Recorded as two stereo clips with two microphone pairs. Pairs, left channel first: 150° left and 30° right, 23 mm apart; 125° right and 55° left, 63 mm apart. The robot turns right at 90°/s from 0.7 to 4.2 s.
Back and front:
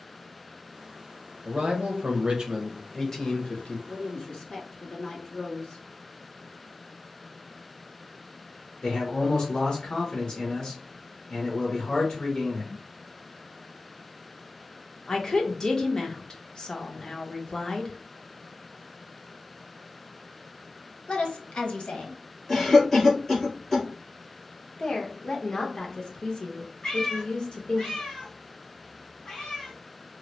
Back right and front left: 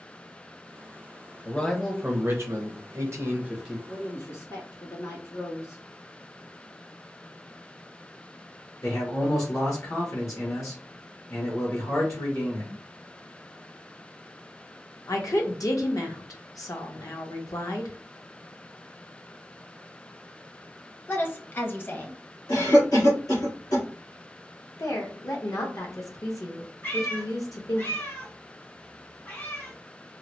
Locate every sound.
1.4 s a man speaking: 60° right, 0.9 m; by 3.8 s 145° left, 0.9 m
3.9 s a woman speaking: 170° left, 2.5 m; by 5.8 s 160° right, 2.5 m
8.8 s a man speaking: 150° right, 1.2 m
15.1 s a woman speaking: 150° right, 0.8 m
21.1 s a woman speaking: straight behind, 0.9 m
22.5 s a cough: 135° right, 2.5 m
24.8 s a woman speaking: 150° right, 1.0 m
26.8 s a cat meowing: 170° right, 1.5 m